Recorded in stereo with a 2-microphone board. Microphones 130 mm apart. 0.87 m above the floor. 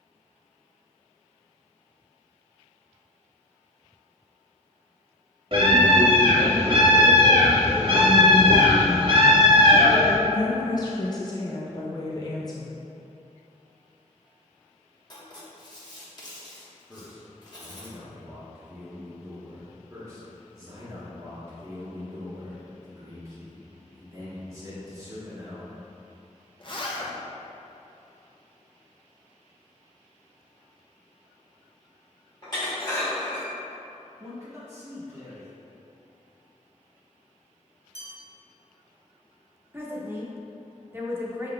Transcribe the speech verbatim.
Then Chris raised his hand by way of answer. First, Zion walked the only door. First, Zion walked the only door, the great king. And then he said to Serponel, one cannot see clearly. Presently, there was a great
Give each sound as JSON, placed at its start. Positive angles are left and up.
{"t": 5.5, "sound": "a scream", "side_deg": -45, "distance_m": 1.3}
{"t": 10.3, "sound": "a woman speaking", "side_deg": 30, "distance_m": 0.5}
{"t": 15.1, "sound": "writing", "side_deg": 35, "distance_m": 1.0}
{"t": 16.9, "sound": "a man speaking", "side_deg": -5, "distance_m": 1.2}
{"t": 19.9, "sound": "a man speaking", "side_deg": -25, "distance_m": 1.9}
{"t": 26.6, "sound": "a zipper", "side_deg": 40, "distance_m": 0.6}
{"t": 32.4, "sound": "dishes clattering", "side_deg": 35, "distance_m": 2.0}
{"t": 34.2, "sound": "a man speaking", "side_deg": -25, "distance_m": 1.2}
{"t": 38.0, "sound": "a bell", "side_deg": -70, "distance_m": 1.5}
{"t": 39.7, "sound": "a woman speaking", "side_deg": -20, "distance_m": 0.8}